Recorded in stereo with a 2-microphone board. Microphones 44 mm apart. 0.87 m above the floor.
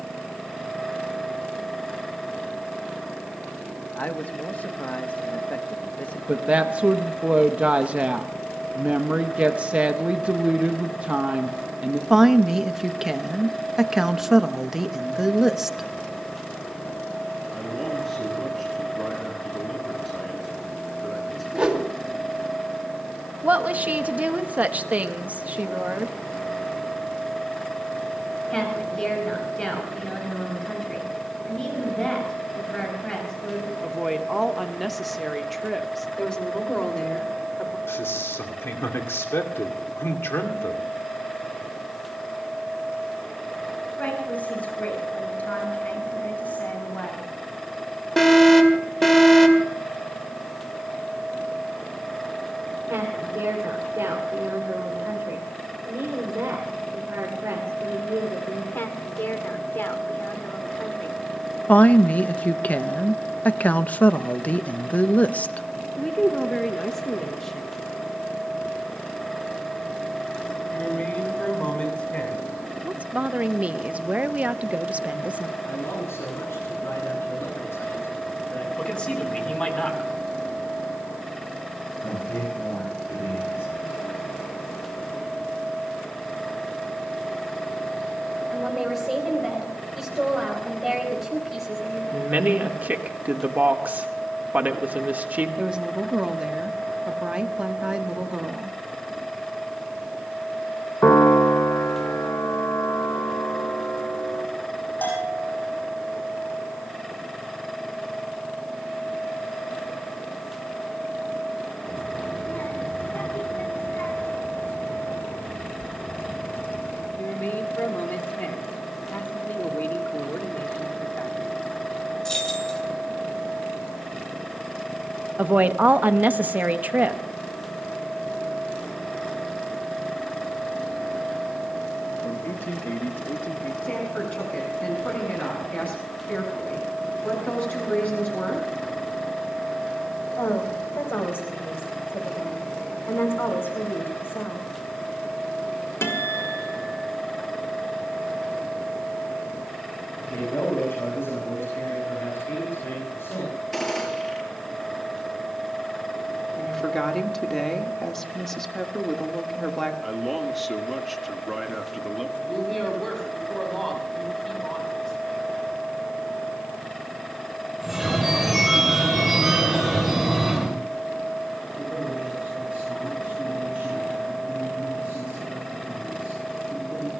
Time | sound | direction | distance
4.0 | a man speaking | 35° left (ahead or behind) | 0.9 m
6.3 | a woman speaking | 30° right (ahead or behind) | 0.8 m
12.1 | a woman speaking | 10° right (ahead or behind) | 0.8 m
17.5 | a man speaking | 15° left (ahead or behind) | 7 m
21.5 | a whoosh | 25° right (ahead or behind) | 2.0 m
23.4 | a woman speaking | 35° right (ahead or behind) | 0.9 m
28.5 | a woman speaking | 15° left (ahead or behind) | 6.5 m
33.8 | a woman speaking | centre (ahead or behind) | 1.1 m
36.2 | a woman speaking | 20° left (ahead or behind) | 2.5 m
37.9 | a man speaking | 70° left (ahead or behind) | 2.5 m
44.0 | a woman speaking | 35° left (ahead or behind) | 6.5 m
48.2 | an alarm | 5° left (ahead or behind) | 2.5 m
52.9 | a woman speaking | 80° right | 3 m
58.7 | a woman speaking | 50° left (ahead or behind) | 2.5 m
61.7 | a woman speaking | 35° left (ahead or behind) | 0.6 m
66.0 | a woman speaking | 10° left (ahead or behind) | 1.1 m
70.7 | a man speaking | 30° left (ahead or behind) | 4 m
72.8 | a woman speaking | 35° right (ahead or behind) | 0.5 m
75.6 | a man speaking | 70° left (ahead or behind) | 8.5 m
78.8 | a man speaking | 25° left (ahead or behind) | 3.5 m
82.0 | a man speaking | 70° left (ahead or behind) | 9.5 m
88.5 | a woman speaking | 5° right (ahead or behind) | 4 m
92.1 | a woman speaking | 40° right (ahead or behind) | 1.4 m
95.6 | a woman speaking | 25° right (ahead or behind) | 1.0 m
101.0 | a piano | 60° left (ahead or behind) | 2.0 m
105.0 | a bell | 45° left (ahead or behind) | 8.5 m
111.9 | a child speaking | 55° left (ahead or behind) | 2.5 m
117.2 | a man speaking | 45° left (ahead or behind) | 1.5 m
122.2 | keys jangling | 15° left (ahead or behind) | 2.5 m
125.4 | a woman speaking | 40° right (ahead or behind) | 0.8 m
132.2 | a man speaking | 55° left (ahead or behind) | 1.1 m
133.8 | a woman speaking | 35° left (ahead or behind) | 9 m
140.4 | a woman speaking | 55° left (ahead or behind) | 4.5 m
146.0 | a guitar | 85° left | 2.5 m
150.2 | a man speaking | 60° left (ahead or behind) | 7.5 m
153.7 | a gunshot | 10° left (ahead or behind) | 8 m
156.6 | a woman speaking | 10° left (ahead or behind) | 1.5 m
160.0 | a man speaking | centre (ahead or behind) | 1.5 m
162.4 | a woman speaking | 5° left (ahead or behind) | 6.5 m
167.8 | a phone ringing | 5° right (ahead or behind) | 3 m
171.8 | a man speaking | 25° right (ahead or behind) | 7.5 m